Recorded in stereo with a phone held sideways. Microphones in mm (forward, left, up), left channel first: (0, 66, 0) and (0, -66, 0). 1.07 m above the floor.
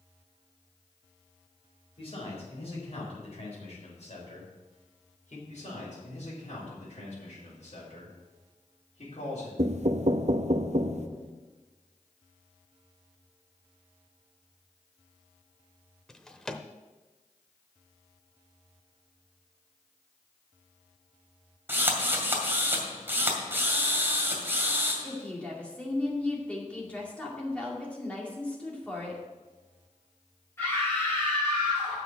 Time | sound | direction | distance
2.0 | a man speaking | 50° left (ahead or behind) | 4.5 m
5.5 | a man speaking | 55° left (ahead or behind) | 3.5 m
9.6 | knocking | 55° right (ahead or behind) | 0.6 m
16.1 | a drawer | 5° left (ahead or behind) | 0.8 m
21.7 | a drill | 15° right (ahead or behind) | 2.5 m
25.0 | a woman speaking | 10° left (ahead or behind) | 2.5 m
30.6 | a scream | 20° left (ahead or behind) | 5.5 m